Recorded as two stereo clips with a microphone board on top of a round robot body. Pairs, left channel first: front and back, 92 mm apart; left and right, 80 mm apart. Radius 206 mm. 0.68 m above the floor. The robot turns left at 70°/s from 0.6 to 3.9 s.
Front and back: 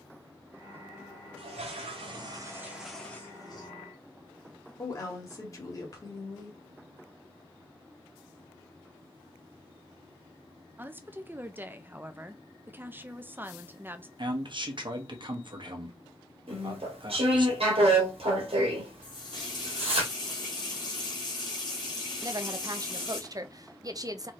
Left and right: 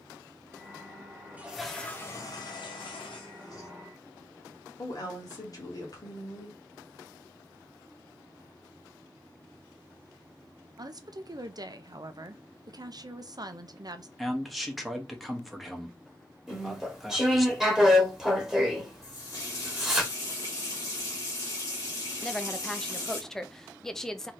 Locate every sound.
1.4 s a toilet flushing: 165° right, 0.6 m; by 3.7 s 35° left, 0.6 m
4.8 s a woman speaking: 50° left, 1.9 m
10.8 s a woman speaking: 115° right, 0.7 m
14.2 s a man speaking: straight behind, 1.4 m
16.5 s chewing: 175° right, 1.6 m
19.0 s a running tap: 45° left, 1.6 m
22.2 s a woman speaking: 170° left, 0.8 m